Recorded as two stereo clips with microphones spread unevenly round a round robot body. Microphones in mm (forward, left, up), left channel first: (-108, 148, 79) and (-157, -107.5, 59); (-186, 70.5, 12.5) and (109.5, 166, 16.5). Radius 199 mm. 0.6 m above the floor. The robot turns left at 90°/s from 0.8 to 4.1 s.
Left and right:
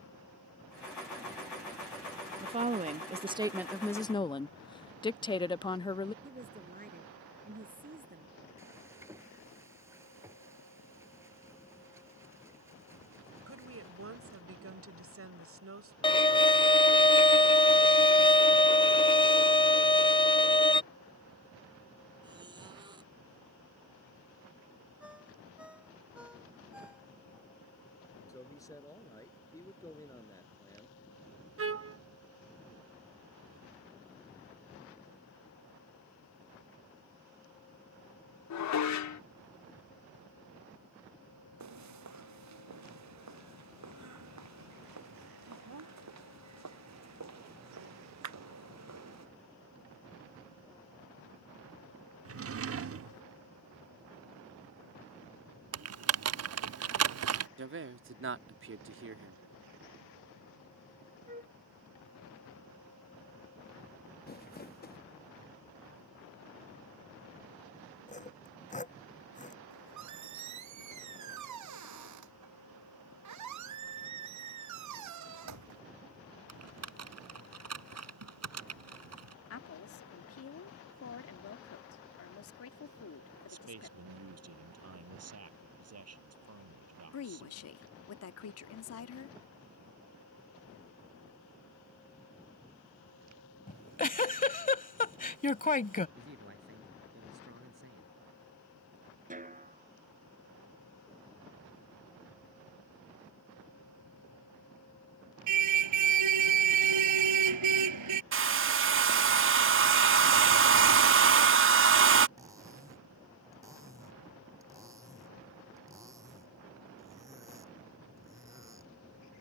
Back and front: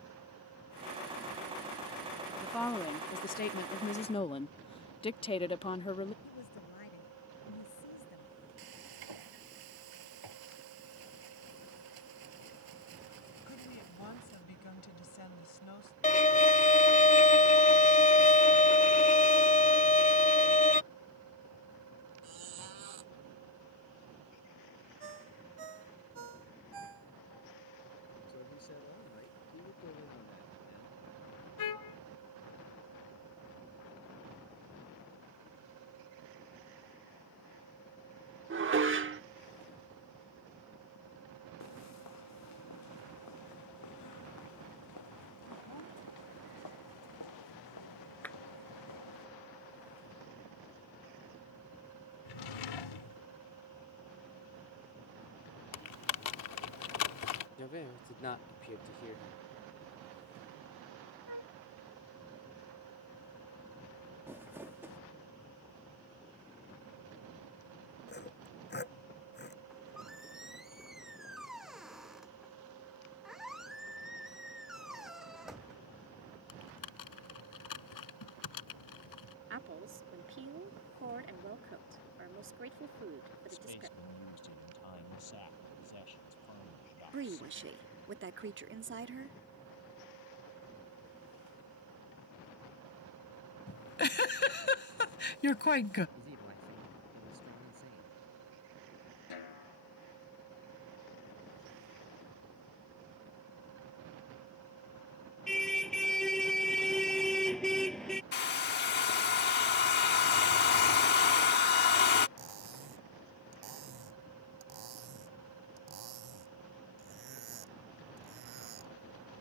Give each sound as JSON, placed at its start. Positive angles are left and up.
{"t": 2.4, "sound": "a woman speaking", "azimuth_deg": -65}
{"t": 6.2, "sound": "a woman speaking", "azimuth_deg": -160}
{"t": 8.6, "sound": "frying", "azimuth_deg": -20}
{"t": 13.5, "sound": "a woman speaking", "azimuth_deg": -130}
{"t": 16.0, "sound": "a violin", "azimuth_deg": 145}
{"t": 22.2, "sound": "a squeak", "azimuth_deg": -20}
{"t": 25.0, "sound": "a ringtone", "azimuth_deg": -15}
{"t": 28.3, "sound": "a man speaking", "azimuth_deg": 155}
{"t": 31.6, "sound": "a trumpet", "azimuth_deg": -135}
{"t": 38.5, "sound": "dishes clattering", "azimuth_deg": 70}
{"t": 41.6, "sound": "footsteps", "azimuth_deg": -110}
{"t": 48.2, "sound": "a clap", "azimuth_deg": -75}
{"t": 52.2, "sound": "a drawer", "azimuth_deg": -140}
{"t": 55.7, "sound": "typing on a keyboard", "azimuth_deg": -120}
{"t": 57.6, "sound": "a man speaking", "azimuth_deg": -100}
{"t": 61.3, "sound": "a flute", "azimuth_deg": -30}
{"t": 64.3, "sound": "crumpling", "azimuth_deg": 95}
{"t": 68.1, "sound": "sawing", "azimuth_deg": 140}
{"t": 69.7, "sound": "a squeak", "azimuth_deg": -70}
{"t": 76.5, "sound": "typing on a keyboard", "azimuth_deg": -120}
{"t": 79.5, "sound": "a woman speaking", "azimuth_deg": 60}
{"t": 83.5, "sound": "a man speaking", "azimuth_deg": -125}
{"t": 87.1, "sound": "a woman speaking", "azimuth_deg": 65}
{"t": 93.7, "sound": "a giggle", "azimuth_deg": 140}
{"t": 96.2, "sound": "a man speaking", "azimuth_deg": -40}
{"t": 99.3, "sound": "a snare drum", "azimuth_deg": -160}
{"t": 105.5, "sound": "a car horn", "azimuth_deg": -75}
{"t": 108.3, "sound": "a hair dryer", "azimuth_deg": -110}
{"t": 112.4, "sound": "cutlery clinking", "azimuth_deg": -20}